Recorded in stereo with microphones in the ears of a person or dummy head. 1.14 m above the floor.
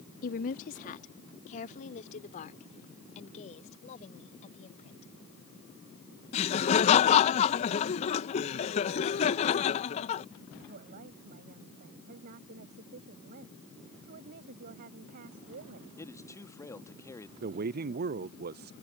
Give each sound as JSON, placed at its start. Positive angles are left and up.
{"t": 0.2, "sound": "a woman speaking", "side_deg": 55}
{"t": 6.3, "sound": "laughter", "side_deg": 45}
{"t": 10.7, "sound": "a woman speaking", "side_deg": -55}
{"t": 16.0, "sound": "a man speaking", "side_deg": 15}
{"t": 17.4, "sound": "a man speaking", "side_deg": -45}